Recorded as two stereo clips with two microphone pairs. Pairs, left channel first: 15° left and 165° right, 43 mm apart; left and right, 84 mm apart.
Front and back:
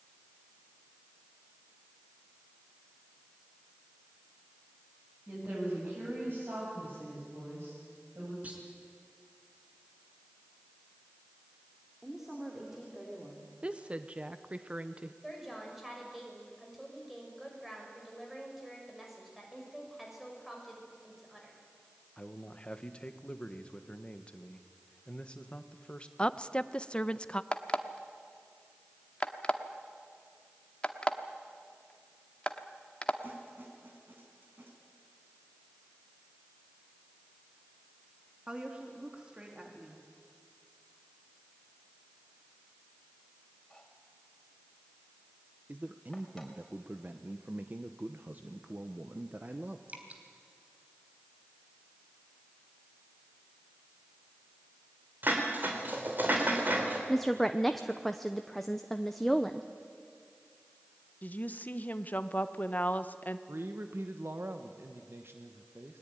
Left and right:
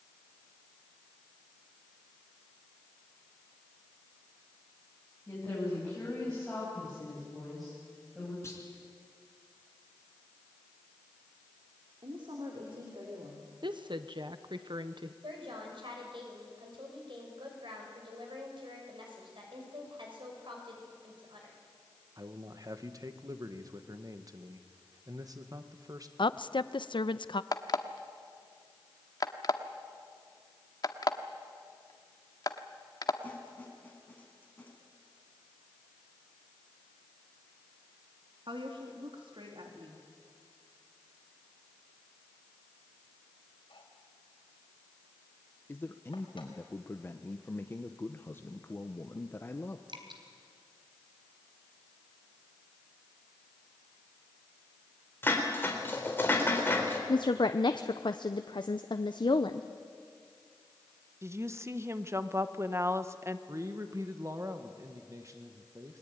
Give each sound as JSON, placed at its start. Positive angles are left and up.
{"t": 5.3, "sound": "a woman speaking", "azimuth_deg": 160, "distance_m": 9.5}
{"t": 8.4, "sound": "a clunk", "azimuth_deg": 145, "distance_m": 4.0}
{"t": 12.0, "sound": "a woman speaking", "azimuth_deg": -80, "distance_m": 3.5}
{"t": 13.6, "sound": "a woman speaking", "azimuth_deg": -105, "distance_m": 0.9}
{"t": 15.2, "sound": "a woman speaking", "azimuth_deg": -75, "distance_m": 6.0}
{"t": 22.2, "sound": "a man speaking", "azimuth_deg": -45, "distance_m": 1.6}
{"t": 26.2, "sound": "a woman speaking", "azimuth_deg": 80, "distance_m": 0.8}
{"t": 27.5, "sound": "an alarm clock", "azimuth_deg": 70, "distance_m": 1.2}
{"t": 33.2, "sound": "a snare drum", "azimuth_deg": 160, "distance_m": 4.5}
{"t": 38.5, "sound": "a woman speaking", "azimuth_deg": -95, "distance_m": 3.0}
{"t": 43.7, "sound": "cutlery clinking", "azimuth_deg": 95, "distance_m": 4.5}
{"t": 45.7, "sound": "a man speaking", "azimuth_deg": 150, "distance_m": 1.0}
{"t": 49.9, "sound": "dripping", "azimuth_deg": -110, "distance_m": 3.0}
{"t": 55.2, "sound": "dishes clattering", "azimuth_deg": 155, "distance_m": 4.0}
{"t": 57.1, "sound": "a woman speaking", "azimuth_deg": 100, "distance_m": 0.9}
{"t": 61.2, "sound": "a woman speaking", "azimuth_deg": -30, "distance_m": 1.1}
{"t": 63.5, "sound": "a man speaking", "azimuth_deg": -145, "distance_m": 1.3}